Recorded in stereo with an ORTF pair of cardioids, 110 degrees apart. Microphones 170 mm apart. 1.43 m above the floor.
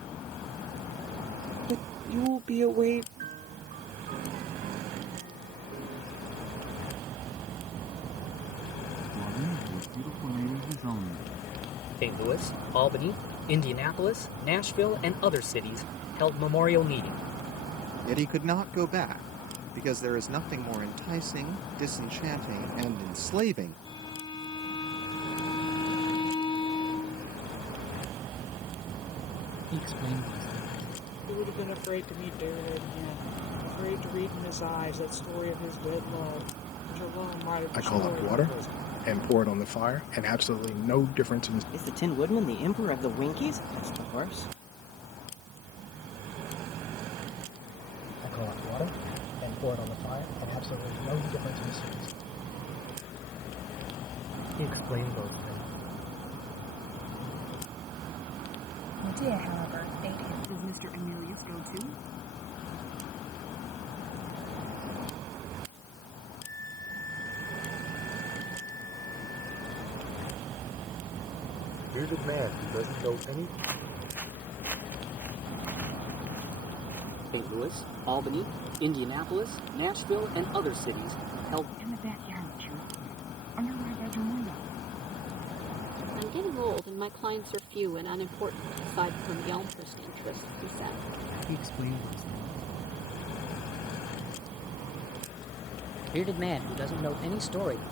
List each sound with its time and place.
1.7 s a woman speaking: 45° right
3.2 s a piano: 50° right
9.2 s a man speaking: 20° right
12.0 s a man speaking: 70° left
18.1 s a man speaking: 55° right
23.9 s a violin: 25° left
29.7 s a man speaking: 25° right
31.3 s a woman speaking: 45° left
37.7 s a man speaking: 60° left
41.7 s a man speaking: 40° left
48.2 s a man speaking: 30° left
54.6 s a man speaking: 10° left
59.0 s a woman speaking: 65° right
60.5 s a woman speaking: 10° right
66.4 s a violin: 15° left
71.9 s a man speaking: 20° right
73.6 s footsteps: 10° right
77.3 s a man speaking: 25° right
81.8 s a woman speaking: 10° right
86.2 s a woman speaking: 35° right
91.5 s a man speaking: 65° left
96.1 s a man speaking: 5° left